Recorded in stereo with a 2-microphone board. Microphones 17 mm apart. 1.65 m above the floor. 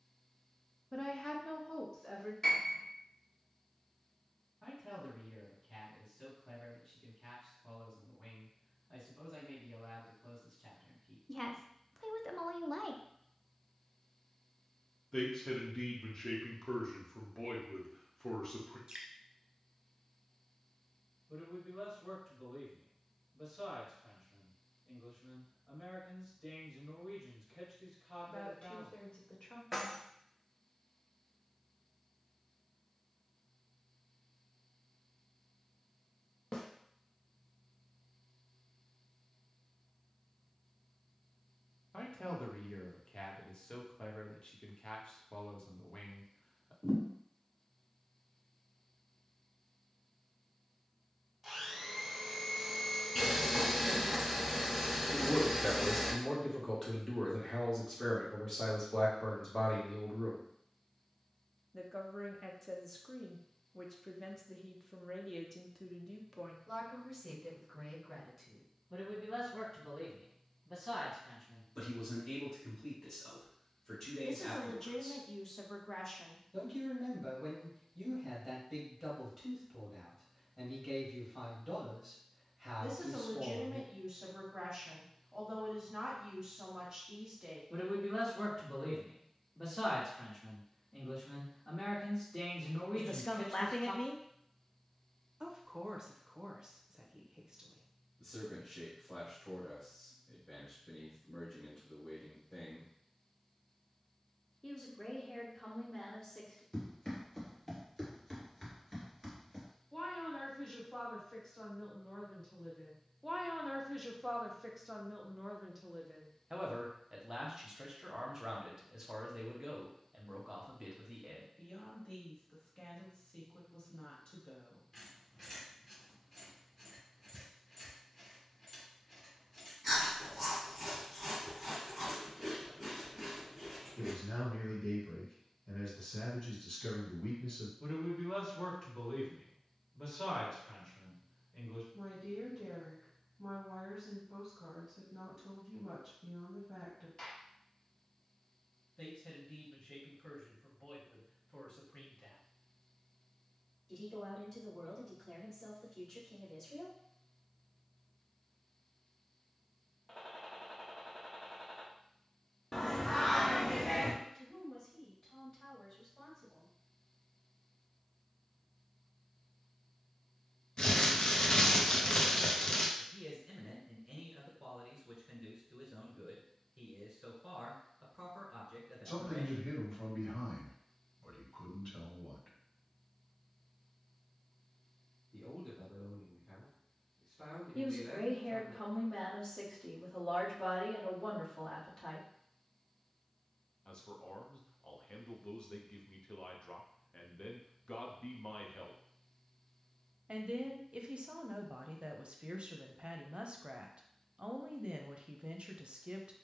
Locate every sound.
0.9 s a woman speaking: 30° left (ahead or behind), 0.6 m
2.4 s a piano: 30° left (ahead or behind), 1.5 m
4.6 s a man speaking: 40° left (ahead or behind), 1.9 m
11.3 s a woman speaking: 15° left (ahead or behind), 0.5 m
15.1 s a man speaking: 25° left (ahead or behind), 1.0 m
18.9 s dripping: 45° right (ahead or behind), 0.7 m
21.3 s a man speaking: 5° left (ahead or behind), 1.6 m
28.3 s a woman speaking: 60° left (ahead or behind), 1.1 m
29.7 s keys jangling: 5° left (ahead or behind), 0.6 m
36.5 s a snare drum: 45° left (ahead or behind), 0.7 m
41.9 s a man speaking: 60° left (ahead or behind), 0.8 m
46.8 s a thud: 10° right (ahead or behind), 1.3 m
51.4 s a blender: 10° right (ahead or behind), 1.5 m
53.1 s boiling: 5° right (ahead or behind), 1.9 m
55.1 s a man speaking: 20° left (ahead or behind), 1.4 m
61.7 s a woman speaking: 15° left (ahead or behind), 0.6 m
66.7 s a woman speaking: 5° right (ahead or behind), 1.1 m
68.9 s a man speaking: centre (ahead or behind), 2 m
71.8 s a man speaking: 15° left (ahead or behind), 1.8 m
74.2 s a woman speaking: 25° left (ahead or behind), 0.8 m
76.5 s a man speaking: 5° left (ahead or behind), 1.8 m
82.8 s a woman speaking: 35° right (ahead or behind), 0.9 m
87.7 s a man speaking: 15° left (ahead or behind), 1.0 m
92.9 s a man speaking: 50° left (ahead or behind), 0.7 m
95.4 s a woman speaking: 35° right (ahead or behind), 0.6 m
98.2 s a man speaking: 5° left (ahead or behind), 1.8 m
104.6 s a woman speaking: 30° left (ahead or behind), 1.2 m
106.7 s running footsteps: 25° left (ahead or behind), 2.0 m; by 109.7 s centre (ahead or behind), 1.6 m
109.9 s a woman speaking: 30° left (ahead or behind), 1.4 m
113.2 s a woman speaking: 5° right (ahead or behind), 0.6 m
116.5 s a man speaking: 25° right (ahead or behind), 0.9 m
121.6 s a woman speaking: 55° left (ahead or behind), 1.4 m
124.9 s a squeak: 20° left (ahead or behind), 1.7 m
129.8 s chewing: 10° right (ahead or behind), 2 m
134.0 s a man speaking: 40° left (ahead or behind), 1.5 m
137.8 s a man speaking: 35° left (ahead or behind), 1.6 m
141.9 s a woman speaking: 5° right (ahead or behind), 1.4 m
147.2 s a gunshot: 35° left (ahead or behind), 1.0 m
149.0 s a man speaking: 55° left (ahead or behind), 1.4 m
153.9 s a woman speaking: 20° left (ahead or behind), 1.8 m
160.1 s a gunshot: 25° left (ahead or behind), 0.9 m
162.7 s singing: 25° left (ahead or behind), 0.7 m
164.2 s a woman speaking: 30° left (ahead or behind), 2 m
170.8 s crumpling: 45° left (ahead or behind), 0.6 m
173.0 s a man speaking: 35° right (ahead or behind), 1.2 m
179.1 s a man speaking: 40° left (ahead or behind), 1.7 m
185.3 s a man speaking: 20° left (ahead or behind), 2 m
187.8 s a woman speaking: 35° left (ahead or behind), 1.2 m
193.8 s a man speaking: 55° left (ahead or behind), 0.7 m
200.3 s a woman speaking: 75° right (ahead or behind), 0.5 m